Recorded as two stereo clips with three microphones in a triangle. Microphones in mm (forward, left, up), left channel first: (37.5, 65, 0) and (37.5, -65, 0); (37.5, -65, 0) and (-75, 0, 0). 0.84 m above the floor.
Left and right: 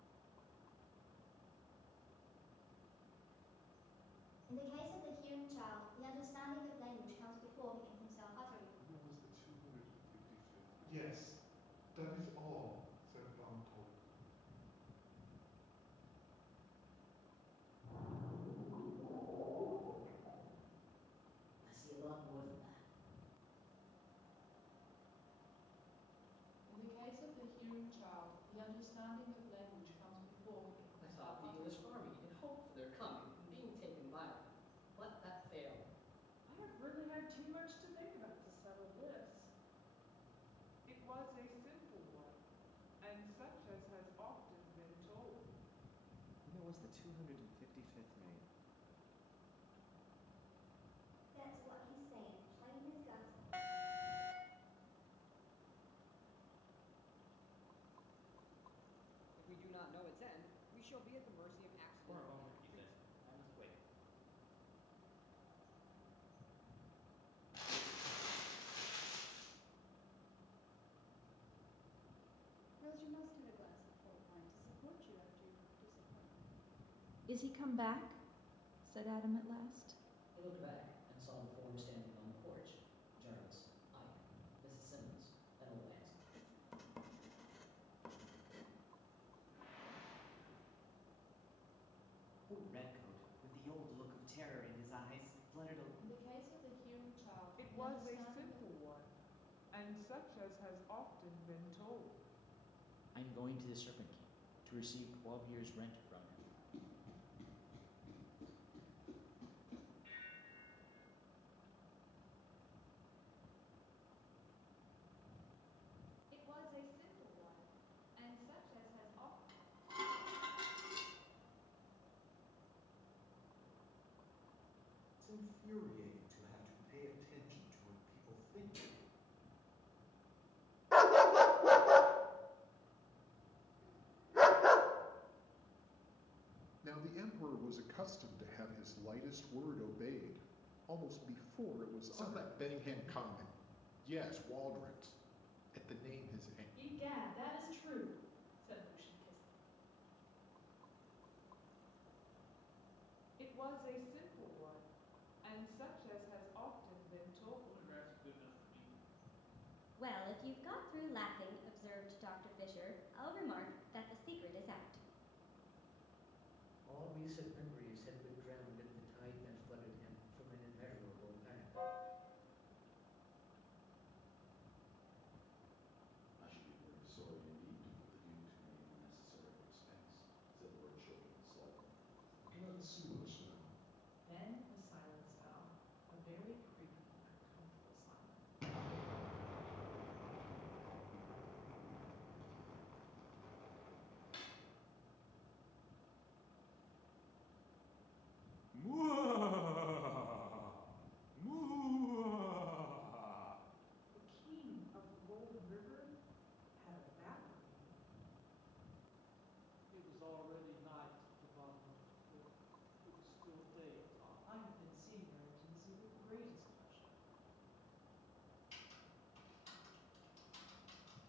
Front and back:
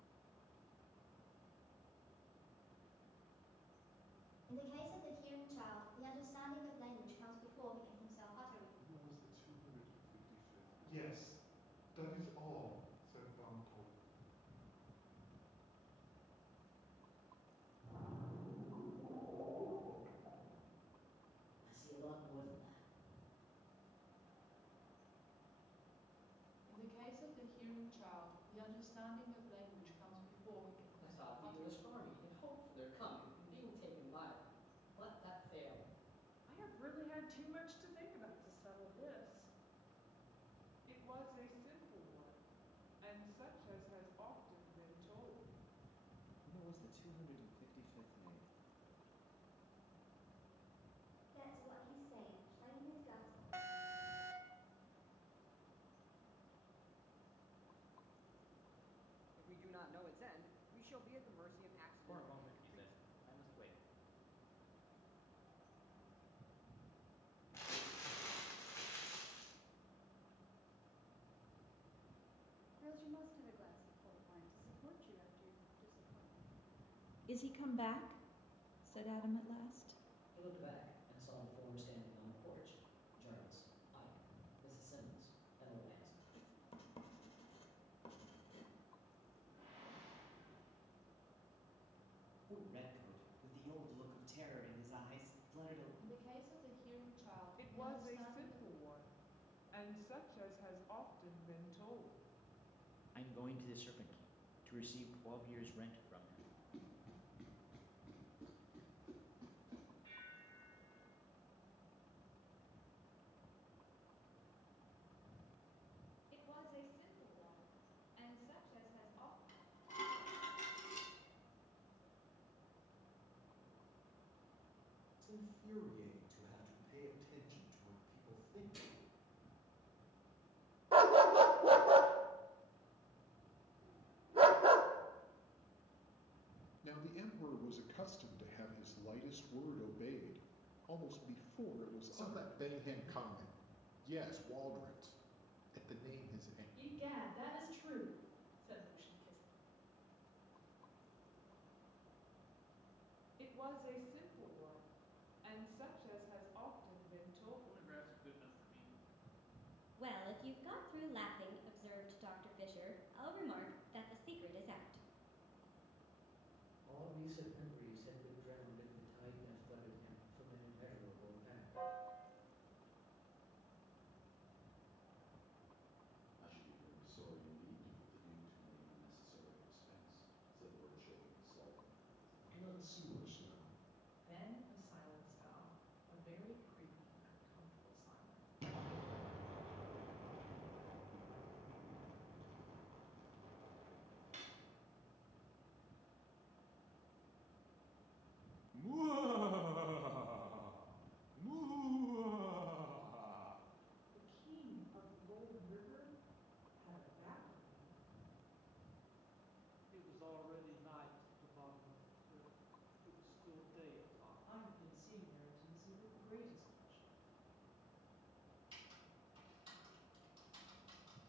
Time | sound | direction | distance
4.5 | a woman speaking | 30° left | 3.5 m
8.8 | a man speaking | 165° right | 1.5 m
10.9 | a man speaking | 70° right | 2 m
17.8 | a splash | 65° left | 4 m
21.6 | a man speaking | 30° right | 2.5 m
26.7 | a woman speaking | 50° left | 2.0 m
31.0 | a man speaking | 5° left | 3.5 m
36.5 | a woman speaking | 125° right | 1.7 m
40.9 | a woman speaking | 160° right | 1.8 m
46.5 | a man speaking | 5° right | 0.7 m
51.3 | a woman speaking | 70° right | 3 m
53.5 | an alarm | 150° right | 0.5 m
59.4 | a man speaking | 80° left | 0.7 m
62.1 | a man speaking | 85° right | 0.8 m
67.5 | crumpling | 35° left | 1.7 m
72.8 | a woman speaking | 75° left | 1.3 m
77.3 | a woman speaking | 45° right | 0.5 m
80.3 | a man speaking | 40° right | 3 m
86.2 | writing | straight ahead | 0.9 m
89.5 | a whoosh | 175° left | 2.5 m
92.5 | a man speaking | 165° left | 1.7 m
96.0 | a woman speaking | 70° left | 1.5 m
97.6 | a woman speaking | 30° left | 1.0 m
103.2 | a man speaking | 40° left | 0.6 m
106.4 | running footsteps | 50° left | 3 m
110.0 | a bell | 75° right | 3.5 m
116.3 | a woman speaking | 50° right | 1.7 m
119.5 | dishes clattering | 40° right | 1.3 m
125.2 | a man speaking | 160° right | 2 m
128.7 | a microwave | 60° left | 4.5 m
130.9 | a dog barking | straight behind | 0.5 m
136.8 | a man speaking | 25° right | 0.8 m
142.1 | a man speaking | 165° left | 0.9 m
146.8 | a woman speaking | 115° left | 3 m
153.4 | a woman speaking | 125° left | 1.6 m
157.7 | a man speaking | 60° left | 1.3 m
160.0 | a woman speaking | 140° left | 1.1 m
166.8 | a man speaking | straight behind | 2.5 m
171.7 | a piano | 40° left | 4.5 m
176.4 | a man speaking | 20° left | 2 m
182.4 | a man speaking | 40° right | 3 m
184.2 | a woman speaking | 50° left | 4 m
188.6 | an explosion | 175° left | 1.6 m
194.3 | cutlery clinking | 135° left | 0.8 m
198.7 | laughter | 135° left | 0.7 m
204.1 | a woman speaking | 175° right | 2 m
209.9 | a man speaking | 140° right | 1.4 m
214.5 | a woman speaking | 20° right | 3.5 m
218.7 | typing on a keyboard | 110° left | 3 m